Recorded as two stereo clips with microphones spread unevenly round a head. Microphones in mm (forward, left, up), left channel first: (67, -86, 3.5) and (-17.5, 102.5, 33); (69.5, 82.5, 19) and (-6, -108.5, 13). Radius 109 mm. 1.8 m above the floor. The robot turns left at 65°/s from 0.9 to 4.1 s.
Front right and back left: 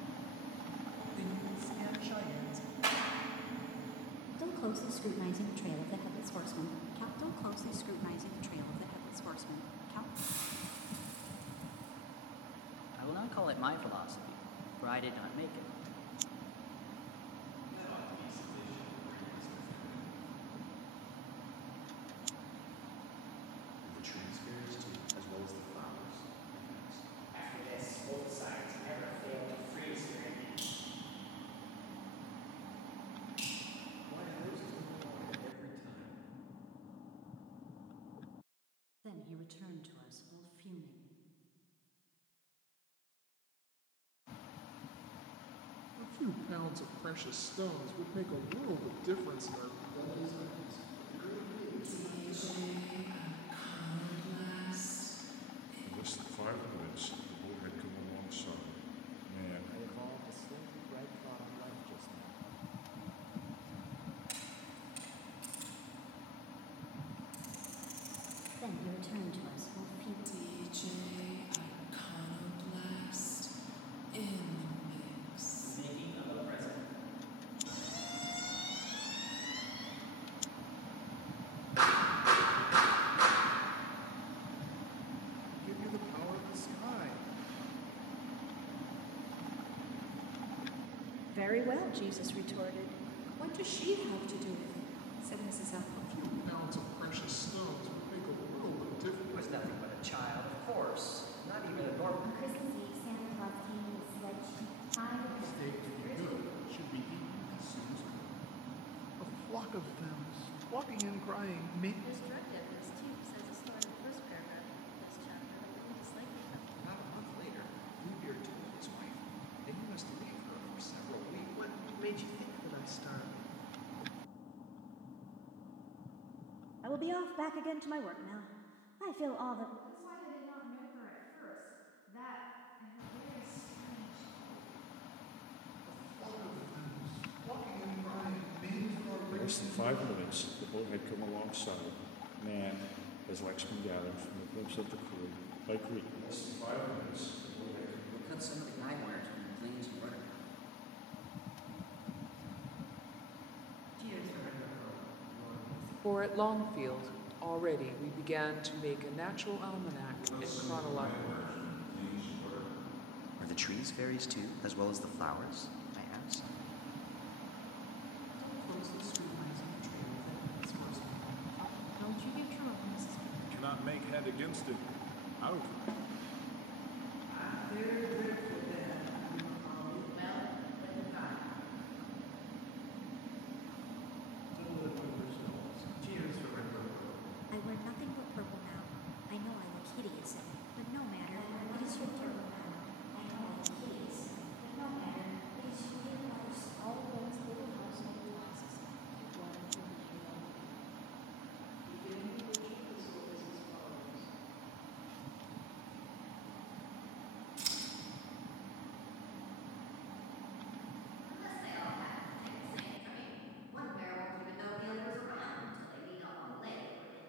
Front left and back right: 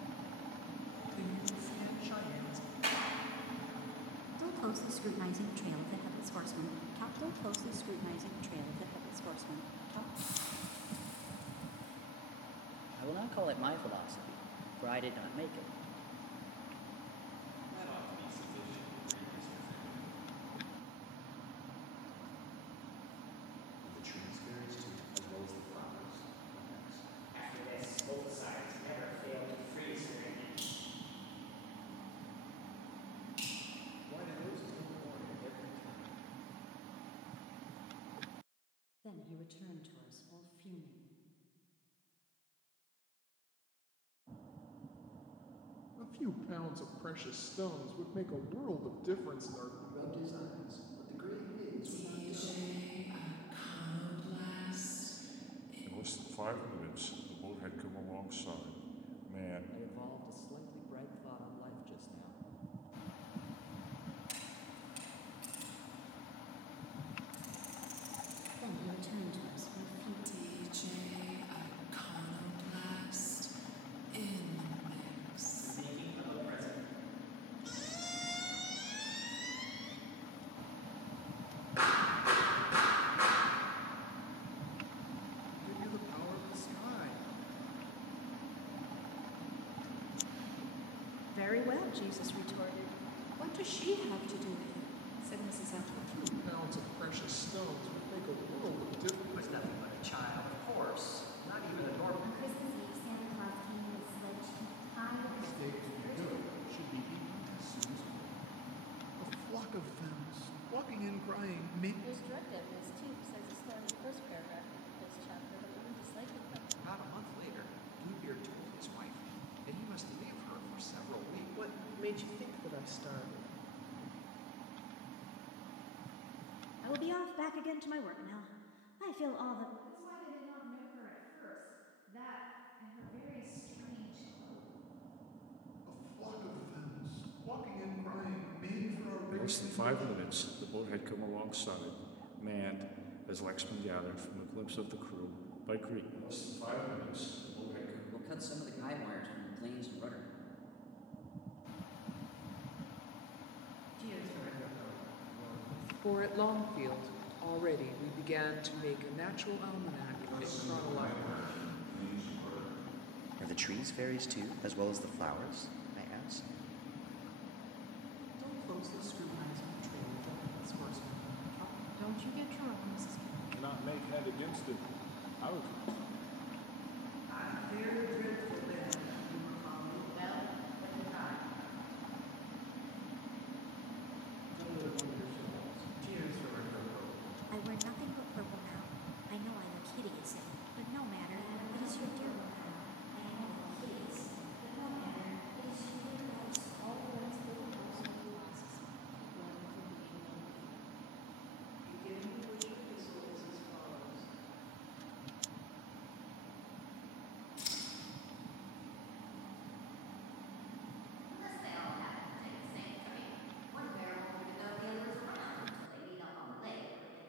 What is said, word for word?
Closely scrutinizing the trail of the headless horseman. Captain closely scrutinizing the trail of the headless horseman. Captain. I will not call it my philosophy, for I did not make it. That ought to be sufficient for research. The transfers too, as well as the flowers. After this, both sides never fail to freeze their image. Then he returned to us, all fuming. A few pounds of precious stones would make a world of difference in our development. In less than five minutes, the boat had come alongside. Man, I evolved a slightly bright thought on life just now. Then he returned to us with D J Iconoclast in the mix. Making of a present. Give you the power of the sky. Very well, Jesus retorted. What does she have to do with it? Said Missus Apple. A few pounds of precious stones would make a world of difference. It was nothing but a child, of course. Not even a normal. On Christmas Eve, Santa Claus came in a sledge to find the steak to be good should be eaten as soon as possible. A flock of them walking in crying, make There's drug dealers too, says the story in the first paragraph of this chapter that we disliking them. About a month later, Bluebeard told his wife that he must leave her for several weeks. What made you think that I starved? I will be off back again to my work now. I feel all the... That's why they did not know her at first. That and her very strange hope. A flock of things, walking and crying, names for our... In less than five minutes, the boat had come alongside. Man, as Lexman gathered from the glimpse of the crew, by Greek. In less than five minutes, the boat had come... We'll cut some of the high wires from the planes and burn. For at Longfield, already we began to make a natural almanac in chronological. Are the trees fairies too, as well as the flowers? I asked. Don't closely scrutinize the trail of the headless horseman. Don't you get drunk, Missus Cannot make head against it. Out. I'm very grateful that you call me Bell like a guy. I wear nothing but purple now. I know I look hideous, but no matter. It is your dear one now. I know I look hideous, but no matter. It is your dear house. All the one's little household tasks. Keep one from being lonely. Beginning to believe this was as follows. Unless they all happen to think the same to me. One pair won't even know the other was around until they meet on the lake.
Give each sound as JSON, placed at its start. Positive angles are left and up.
{"t": 1.1, "sound": "a woman speaking", "azimuth_deg": 130, "distance_m": 1.6}
{"t": 2.8, "sound": "a clap", "azimuth_deg": -175, "distance_m": 1.9}
{"t": 4.4, "sound": "a woman speaking", "azimuth_deg": -135, "distance_m": 1.1}
{"t": 7.2, "sound": "a woman speaking", "azimuth_deg": -50, "distance_m": 0.7}
{"t": 10.2, "sound": "a hiss", "azimuth_deg": 160, "distance_m": 3.0}
{"t": 13.0, "sound": "a man speaking", "azimuth_deg": -55, "distance_m": 0.6}
{"t": 17.7, "sound": "a man speaking", "azimuth_deg": -100, "distance_m": 4.0}
{"t": 23.9, "sound": "a man speaking", "azimuth_deg": 170, "distance_m": 2.0}
{"t": 27.3, "sound": "a man speaking", "azimuth_deg": -165, "distance_m": 5.5}
{"t": 30.6, "sound": "dripping", "azimuth_deg": -160, "distance_m": 6.0}
{"t": 34.1, "sound": "a man speaking", "azimuth_deg": 160, "distance_m": 1.4}
{"t": 39.0, "sound": "a woman speaking", "azimuth_deg": 135, "distance_m": 1.4}
{"t": 46.0, "sound": "a woman speaking", "azimuth_deg": 150, "distance_m": 0.5}
{"t": 49.8, "sound": "a man speaking", "azimuth_deg": -100, "distance_m": 4.5}
{"t": 51.8, "sound": "a woman speaking", "azimuth_deg": 155, "distance_m": 2.5}
{"t": 55.9, "sound": "a man speaking", "azimuth_deg": -35, "distance_m": 1.1}
{"t": 59.7, "sound": "a man speaking", "azimuth_deg": 110, "distance_m": 0.7}
{"t": 64.3, "sound": "a camera shutter", "azimuth_deg": -170, "distance_m": 2.0}
{"t": 68.6, "sound": "a woman speaking", "azimuth_deg": -165, "distance_m": 1.2}
{"t": 70.2, "sound": "a woman speaking", "azimuth_deg": -135, "distance_m": 1.4}
{"t": 75.6, "sound": "a man speaking", "azimuth_deg": -115, "distance_m": 3.5}
{"t": 77.6, "sound": "a squeak", "azimuth_deg": -15, "distance_m": 0.9}
{"t": 81.8, "sound": "a clap", "azimuth_deg": 170, "distance_m": 2.5}
{"t": 85.5, "sound": "a man speaking", "azimuth_deg": 95, "distance_m": 0.7}
{"t": 91.3, "sound": "a woman speaking", "azimuth_deg": 80, "distance_m": 0.7}
{"t": 93.4, "sound": "a woman speaking", "azimuth_deg": 160, "distance_m": 1.5}
{"t": 95.9, "sound": "a woman speaking", "azimuth_deg": -75, "distance_m": 1.8}
{"t": 99.3, "sound": "a man speaking", "azimuth_deg": 75, "distance_m": 1.8}
{"t": 102.2, "sound": "a woman speaking", "azimuth_deg": -150, "distance_m": 1.6}
{"t": 105.3, "sound": "a man speaking", "azimuth_deg": -55, "distance_m": 1.4}
{"t": 109.2, "sound": "a man speaking", "azimuth_deg": -165, "distance_m": 0.6}
{"t": 112.0, "sound": "a woman speaking", "azimuth_deg": -45, "distance_m": 1.1}
{"t": 116.8, "sound": "a man speaking", "azimuth_deg": -115, "distance_m": 1.1}
{"t": 121.6, "sound": "a woman speaking", "azimuth_deg": -50, "distance_m": 1.0}
{"t": 126.8, "sound": "a woman speaking", "azimuth_deg": 40, "distance_m": 0.6}
{"t": 129.8, "sound": "a woman speaking", "azimuth_deg": -70, "distance_m": 2.5}
{"t": 135.9, "sound": "a man speaking", "azimuth_deg": -155, "distance_m": 4.0}
{"t": 139.3, "sound": "a man speaking", "azimuth_deg": -120, "distance_m": 0.7}
{"t": 146.1, "sound": "a man speaking", "azimuth_deg": -145, "distance_m": 6.0}
{"t": 148.1, "sound": "a man speaking", "azimuth_deg": 160, "distance_m": 2.5}
{"t": 154.0, "sound": "a man speaking", "azimuth_deg": 160, "distance_m": 2.5}
{"t": 156.0, "sound": "a woman speaking", "azimuth_deg": 25, "distance_m": 0.7}
{"t": 160.1, "sound": "a man speaking", "azimuth_deg": -105, "distance_m": 3.0}
{"t": 163.4, "sound": "a man speaking", "azimuth_deg": -65, "distance_m": 0.6}
{"t": 168.4, "sound": "a woman speaking", "azimuth_deg": -80, "distance_m": 1.9}
{"t": 171.9, "sound": "a woman speaking", "azimuth_deg": -95, "distance_m": 1.0}
{"t": 173.4, "sound": "a man speaking", "azimuth_deg": 135, "distance_m": 0.6}
{"t": 175.9, "sound": "a snare drum", "azimuth_deg": 25, "distance_m": 0.7}
{"t": 177.3, "sound": "a woman speaking", "azimuth_deg": -125, "distance_m": 2.5}
{"t": 180.1, "sound": "a woman speaking", "azimuth_deg": -110, "distance_m": 3.0}
{"t": 184.6, "sound": "a man speaking", "azimuth_deg": -80, "distance_m": 1.5}
{"t": 186.0, "sound": "a man speaking", "azimuth_deg": -100, "distance_m": 2.5}
{"t": 187.5, "sound": "a woman speaking", "azimuth_deg": -105, "distance_m": 0.6}
{"t": 191.3, "sound": "a woman speaking", "azimuth_deg": -170, "distance_m": 3.0}
{"t": 196.8, "sound": "a woman speaking", "azimuth_deg": -175, "distance_m": 2.0}
{"t": 201.8, "sound": "a woman speaking", "azimuth_deg": -140, "distance_m": 4.5}
{"t": 207.6, "sound": "scissors", "azimuth_deg": 140, "distance_m": 2.5}
{"t": 211.3, "sound": "a woman speaking", "azimuth_deg": -110, "distance_m": 3.5}